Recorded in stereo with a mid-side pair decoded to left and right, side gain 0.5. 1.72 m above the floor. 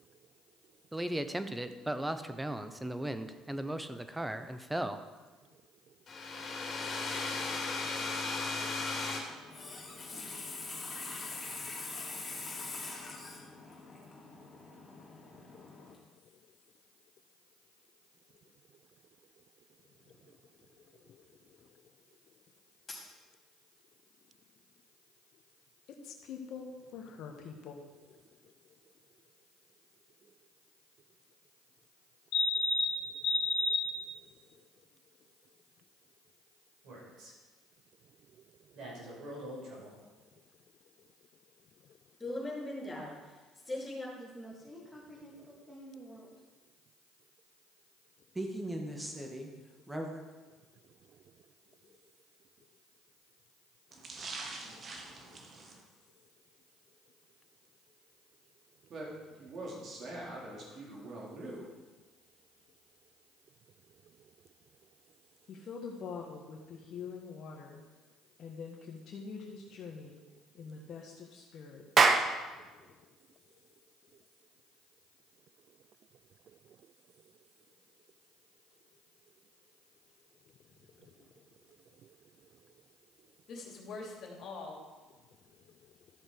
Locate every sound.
0.9 s a man speaking: 10° right, 0.9 m
6.1 s a hair dryer: 45° left, 3 m
9.3 s a running tap: 25° left, 3 m
22.9 s a dropped coin: 15° left, 4 m
25.9 s a woman speaking: 65° left, 1.5 m
32.3 s a fire alarm: 70° left, 1.5 m
36.8 s a man speaking: 70° right, 5.5 m
42.2 s a woman speaking: 20° left, 5.5 m
44.2 s a woman speaking: straight ahead, 2.5 m
48.4 s a woman speaking: 15° right, 2 m
53.9 s a splash: 45° right, 1.7 m
58.9 s a man speaking: 50° right, 3.5 m
65.5 s a woman speaking: 50° left, 1.7 m
72.0 s a clap: 45° right, 1.0 m
83.5 s a woman speaking: 55° left, 3 m